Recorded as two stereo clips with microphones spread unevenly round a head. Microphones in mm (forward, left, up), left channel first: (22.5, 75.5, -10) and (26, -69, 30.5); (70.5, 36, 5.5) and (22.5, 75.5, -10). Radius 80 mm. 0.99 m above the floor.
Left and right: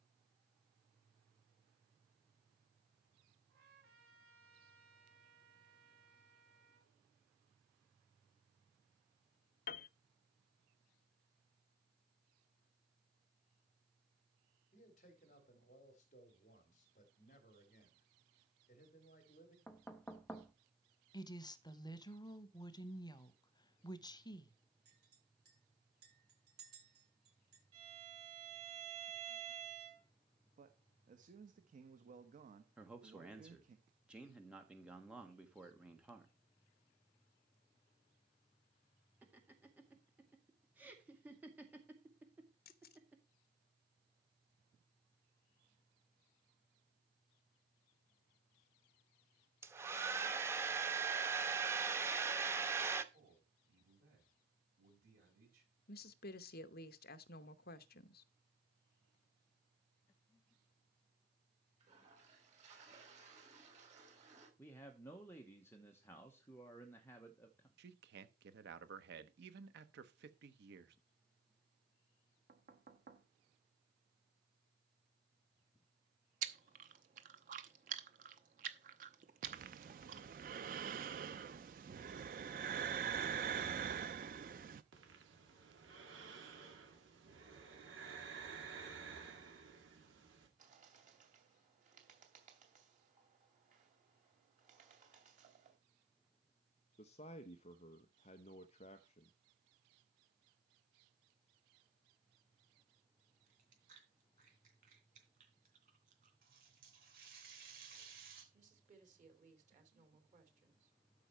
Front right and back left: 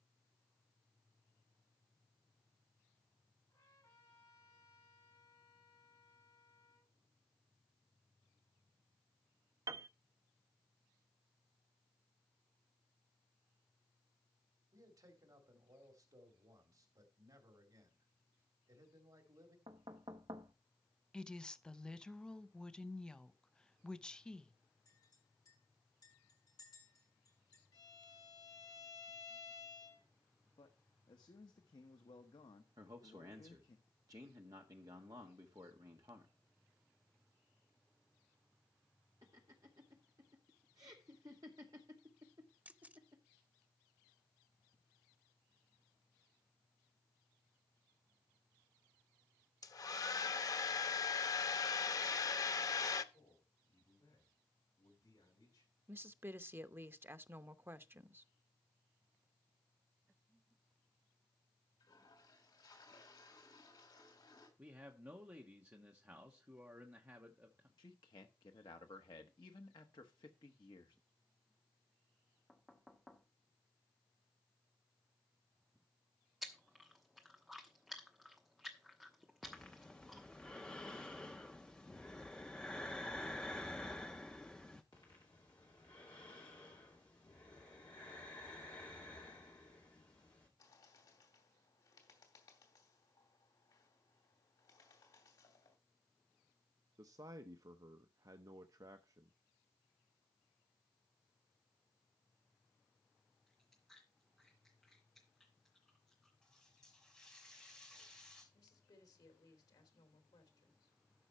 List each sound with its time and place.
3.5 s a trumpet: 95° right, 5.5 m
9.7 s a piano: 120° left, 0.5 m
14.7 s a man speaking: 130° left, 3 m
19.7 s knocking: 170° left, 0.8 m
21.1 s a woman speaking: 45° left, 0.9 m
24.9 s a clink: 70° right, 7.5 m
27.7 s a violin: 50° right, 6.5 m
30.6 s a man speaking: 50° right, 0.9 m
32.8 s a man speaking: straight behind, 1.5 m
39.2 s laughter: 175° right, 1.9 m
42.6 s a camera shutter: 75° left, 0.8 m
49.6 s a hair dryer: 15° right, 0.9 m
53.1 s a man speaking: 65° right, 8 m
55.9 s a woman speaking: 90° left, 0.8 m
61.8 s a toilet flushing: 45° right, 3.5 m
64.6 s a man speaking: 135° left, 1.0 m
67.8 s a man speaking: 75° right, 1.1 m
72.5 s knocking: 130° right, 1.3 m
76.4 s chewing: 130° right, 0.8 m
79.4 s breathing: 115° right, 0.6 m
84.9 s breathing: 105° right, 2.5 m
90.6 s a bird: 55° right, 2.5 m
97.0 s a man speaking: 130° left, 0.7 m
103.5 s chewing: 125° right, 2.5 m
106.4 s a running tap: 125° right, 3 m
108.5 s a woman speaking: 50° right, 2.5 m